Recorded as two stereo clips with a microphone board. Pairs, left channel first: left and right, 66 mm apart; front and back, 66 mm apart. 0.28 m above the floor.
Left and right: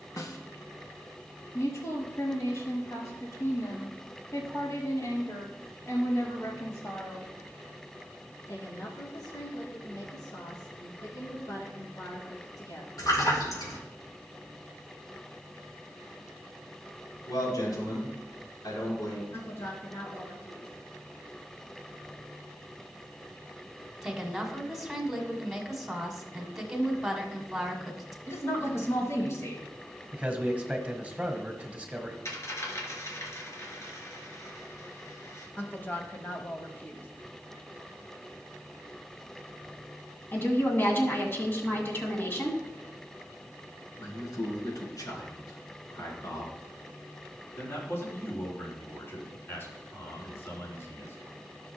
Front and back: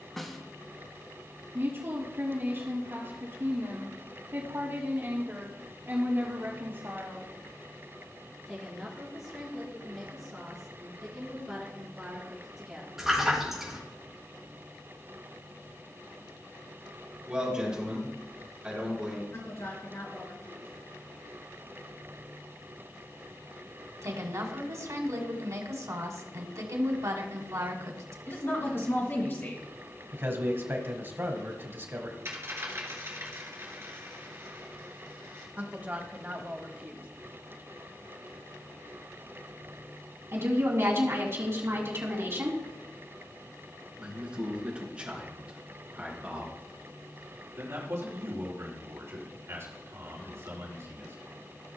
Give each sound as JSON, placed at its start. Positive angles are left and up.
{"t": 0.2, "sound": "a snare drum", "azimuth_deg": 85, "distance_m": 1.3}
{"t": 1.5, "sound": "a woman speaking", "azimuth_deg": 125, "distance_m": 4.5}
{"t": 8.4, "sound": "a woman speaking", "azimuth_deg": 95, "distance_m": 4.0}
{"t": 13.0, "sound": "a splash", "azimuth_deg": 95, "distance_m": 3.5}
{"t": 17.3, "sound": "a man speaking", "azimuth_deg": 100, "distance_m": 5.0}
{"t": 19.3, "sound": "a woman speaking", "azimuth_deg": 40, "distance_m": 3.5}
{"t": 24.0, "sound": "a woman speaking", "azimuth_deg": -175, "distance_m": 1.6}
{"t": 28.3, "sound": "a woman speaking", "azimuth_deg": 50, "distance_m": 2.0}
{"t": 30.1, "sound": "a man speaking", "azimuth_deg": -150, "distance_m": 1.5}
{"t": 32.2, "sound": "a dropped coin", "azimuth_deg": 135, "distance_m": 2.0}
{"t": 35.6, "sound": "a woman speaking", "azimuth_deg": 130, "distance_m": 1.2}
{"t": 40.3, "sound": "a woman speaking", "azimuth_deg": 140, "distance_m": 2.0}
{"t": 44.0, "sound": "a man speaking", "azimuth_deg": 110, "distance_m": 3.0}
{"t": 47.6, "sound": "a man speaking", "azimuth_deg": 140, "distance_m": 4.0}